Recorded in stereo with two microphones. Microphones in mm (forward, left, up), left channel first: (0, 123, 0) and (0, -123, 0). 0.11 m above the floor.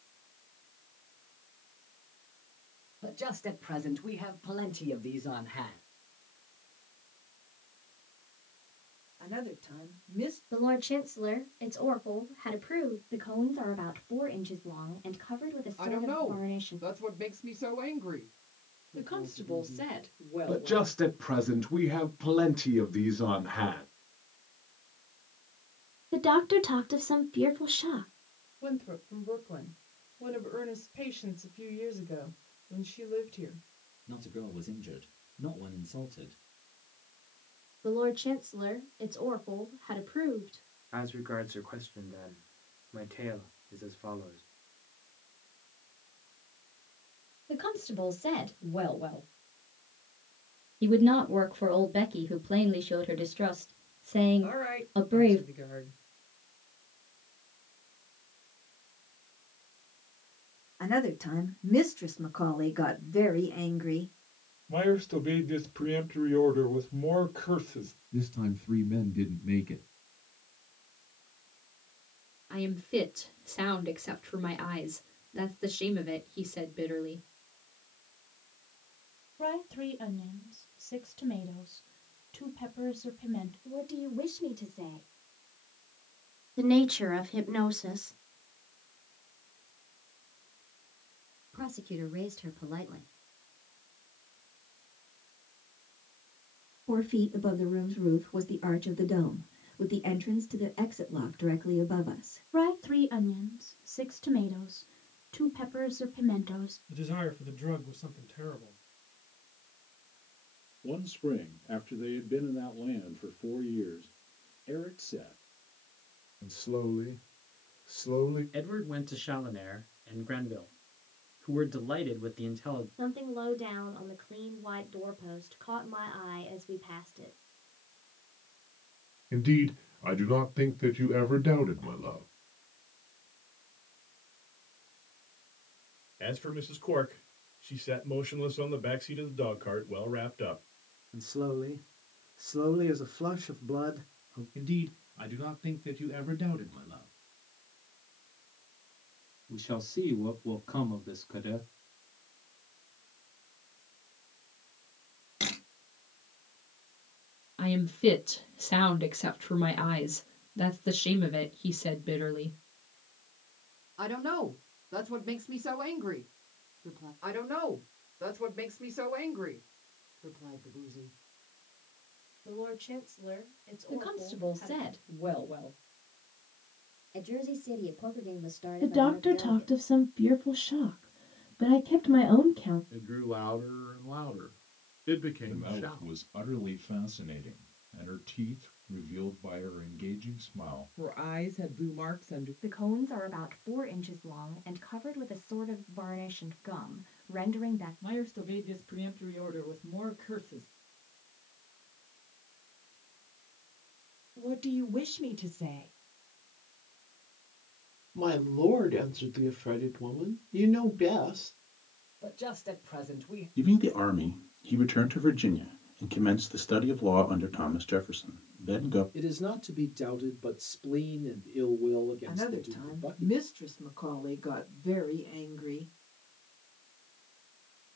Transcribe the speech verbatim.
But just at present, we have plenty of these on hand. Another time, Miss The Lord Chancellor, its oracle, had approved. The cones are about four inches long and covered with a sword of coronation. That's what makes me so angry. The constable said, well, But just at present, we have plenty of these on hand. The doctor talked of some fearful shock. Winthrop from Brooklyn, one of Ernest's patients a few years ago, when she lived here. Not a girl was injured, not one insulted. The Lord Chancellor, its oracle, had approved. As regards your question, then, my tale is as follows. The constable said, well, well. He would not work for old Becky, who plainly showed her distrust, saying, all right, a brave... the guard. Another time, Mistress Macaulay got very angry. Myers obeyed this peremptory order with more curses. This time three men didn't make it. I am fit, sound except for my eyes. That's the shame of it, he said bitterly. Fry three onions, six tomatoes, two peppers or piment. What do you wish me to say? The nature of hypnosis. Prosecutor raised her politely. Four feet above the room's roof was the arch of the dome, with the entrance to the exit lock directly above us. Fry three onions, six tomatoes, two peppers or pimentos. The desire for the drug was something terrible. One spring, after they had been in that land for four years, Eric said, and slowly, slowly... Edward went to Challoner and Grenville, who were delighted with the intelligence. Something low down on the clean white doorpost caught my eye as we passed it. Indeed, I do not think that you ever doubted, my love. As for Missus Quark, she sat motionless on the back seat of the dog cart, well wrapped up. And slowly, slowly as a flush of blood... Oh, indeed, I do not think that you ever doubted, my love. We shall see what will come of this cadet. I am fit, sound except for my eyes. That's the shame of it, he said bitterly. I don't know. That's what makes me so angry. Replied. I don't know. That's what makes me so angry. Replied the boozy. The Lord Chancellor, its oracle, the constable said, well, well. At Jersey City, a poker game was started. The doctor talked of some fearful shock, but I kept my own count. It grew louder and louder. It became a shout. The mouth was utterly fascinating, and her teeth, revealed by her engaging smile. Her eyes had blue marks under. The cones are about four inches long and covered with a sort of varnish and gum, rendering that. Myers obeyed this peremptory order with more curses. What do you wish me to say? My lord, answered the affrighted woman, you know best. But just at present we... Leaving the army, he returned to Virginia and commenced the study of law under Thomas Jefferson. Then go... It is not to be doubted, but spleen and ill will against Another the Duke time, of Buckingham. Mistress Macaulay got very angry.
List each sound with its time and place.
3.0 s a man speaking: 15° right (ahead or behind), 2.5 m; by 5.8 s 45° left (ahead or behind), 2 m
9.2 s a woman speaking: 25° right (ahead or behind), 1.3 m
10.5 s a woman speaking: 45° left (ahead or behind), 1.9 m
13.1 s a woman speaking: 30° left (ahead or behind), 1.9 m
15.8 s a woman speaking: 20° right (ahead or behind), 1.8 m
18.9 s a woman speaking: 35° left (ahead or behind), 1.7 m
20.5 s a man speaking: centre (ahead or behind), 1.1 m
26.1 s a woman speaking: 20° right (ahead or behind), 1.1 m
28.6 s a woman speaking: 30° left (ahead or behind), 2.5 m
34.1 s a man speaking: 30° left (ahead or behind), 2.5 m
37.8 s a woman speaking: 20° right (ahead or behind), 1.4 m
40.9 s a man speaking: 10° right (ahead or behind), 1.2 m
47.5 s a woman speaking: 25° left (ahead or behind), 2.5 m
50.8 s a woman speaking: 25° right (ahead or behind), 1.3 m
54.4 s a woman speaking: 40° left (ahead or behind), 2.0 m
60.8 s a woman speaking: 10° left (ahead or behind), 1.3 m
64.7 s a man speaking: 30° left (ahead or behind), 2 m
68.1 s a man speaking: 40° left (ahead or behind), 2.5 m
72.5 s a woman speaking: centre (ahead or behind), 1.6 m
79.4 s a woman speaking: 30° left (ahead or behind), 2.5 m
83.7 s a woman speaking: 15° left (ahead or behind), 2 m
86.6 s a woman speaking: 5° right (ahead or behind), 1.3 m
91.5 s a woman speaking: 15° right (ahead or behind), 1.8 m
96.9 s a woman speaking: 25° left (ahead or behind), 2.5 m
102.5 s a woman speaking: 10° left (ahead or behind), 1.5 m
106.9 s a man speaking: 30° left (ahead or behind), 2.5 m
110.8 s a man speaking: 25° left (ahead or behind), 1.6 m
116.4 s a man speaking: 20° left (ahead or behind), 1.5 m
118.5 s a man speaking: 5° right (ahead or behind), 1.1 m
123.0 s a woman speaking: 25° right (ahead or behind), 1.1 m
129.3 s a man speaking: 20° right (ahead or behind), 1.6 m
136.2 s a man speaking: 35° left (ahead or behind), 2 m
141.1 s a man speaking: 15° right (ahead or behind), 1.1 m
144.6 s a man speaking: 25° right (ahead or behind), 1.8 m
149.5 s a man speaking: 15° left (ahead or behind), 2.5 m
155.4 s a camera shutter: 30° left (ahead or behind), 1.7 m
157.6 s a woman speaking: 25° left (ahead or behind), 1.3 m
164.0 s a woman speaking: 20° right (ahead or behind), 1.1 m
167.2 s a woman speaking: 10° right (ahead or behind), 1.7 m
172.4 s a woman speaking: 40° left (ahead or behind), 2 m
173.9 s a woman speaking: 25° left (ahead or behind), 1.9 m
177.1 s a woman speaking: 35° left (ahead or behind), 1.8 m
178.8 s a woman speaking: 20° left (ahead or behind), 2.0 m
182.9 s a man speaking: 10° left (ahead or behind), 1.1 m
185.5 s a man speaking: 30° right (ahead or behind), 1.3 m
191.0 s a woman speaking: 40° left (ahead or behind), 2 m
192.6 s a woman speaking: 10° left (ahead or behind), 1.5 m
198.0 s a man speaking: 30° left (ahead or behind), 1.5 m
204.4 s a woman speaking: 25° right (ahead or behind), 1.3 m
208.2 s a woman speaking: 35° left (ahead or behind), 1.8 m
212.2 s a man speaking: 25° left (ahead or behind), 2.5 m
213.6 s a man speaking: 25° left (ahead or behind), 1.4 m
219.1 s a man speaking: 5° right (ahead or behind), 1.9 m
222.3 s a woman speaking: 20° left (ahead or behind), 1.6 m